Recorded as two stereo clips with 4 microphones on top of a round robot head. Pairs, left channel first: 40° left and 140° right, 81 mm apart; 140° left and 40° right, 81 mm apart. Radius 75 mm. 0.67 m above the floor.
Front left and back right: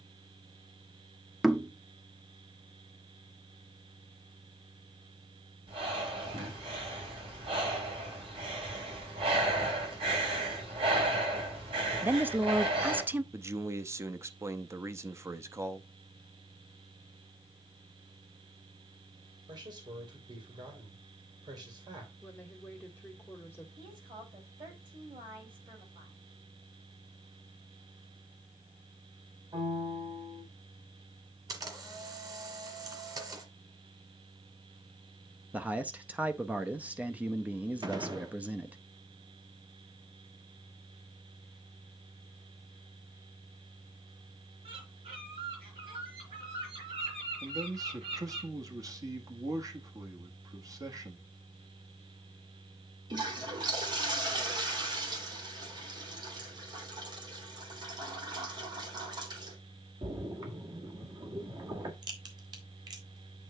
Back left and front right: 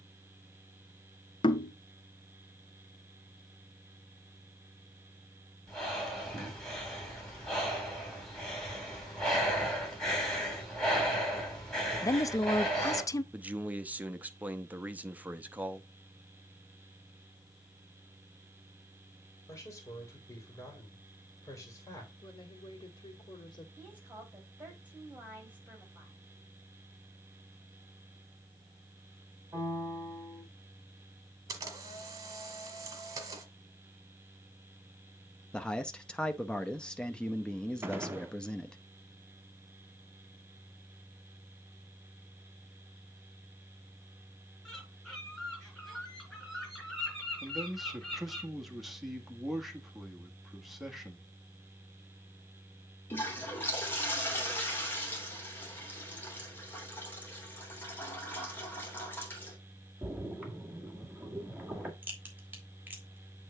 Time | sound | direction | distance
1.4 | knocking | 135° left | 0.9 m
5.7 | breathing | 135° right | 3.5 m
12.0 | a woman speaking | 165° left | 0.6 m
13.3 | a man speaking | 105° right | 0.7 m
19.5 | a man speaking | 165° right | 2.5 m
22.2 | a woman speaking | 120° left | 1.6 m
23.8 | a woman speaking | 110° right | 5.5 m
29.5 | a piano | 100° right | 3 m
31.5 | a camera shutter | 90° right | 1.3 m
35.5 | a man speaking | 165° right | 0.8 m
37.8 | a gunshot | 105° right | 1.0 m
44.6 | a bird | 135° right | 4.5 m
47.4 | a man speaking | 130° right | 1.4 m
53.1 | a toilet flushing | 155° right | 2.5 m
60.0 | a splash | 120° right | 2.0 m
62.0 | a crack | 105° right | 1.9 m